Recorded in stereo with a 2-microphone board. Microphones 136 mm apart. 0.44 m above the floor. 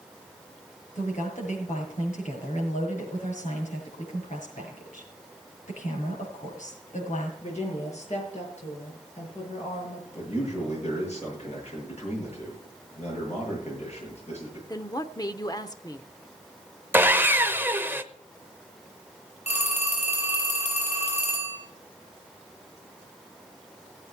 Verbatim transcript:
So we got the big biplane together and loaded it with our scientifically compressed baggage. The camera, of course, the glass. Virginia stepped up to her and put her arm up. But usually there is some connection between the two. And under modern conditions, this is... Then what made you ask me?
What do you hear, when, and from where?
0.9 s a woman speaking: 60° left (ahead or behind), 7 m
7.4 s a woman speaking: 55° left (ahead or behind), 7.5 m
10.1 s a man speaking: 55° left (ahead or behind), 10 m
14.7 s a woman speaking: 30° left (ahead or behind), 0.9 m
16.9 s sawing: 15° right (ahead or behind), 0.8 m
19.5 s a phone ringing: 50° left (ahead or behind), 5.5 m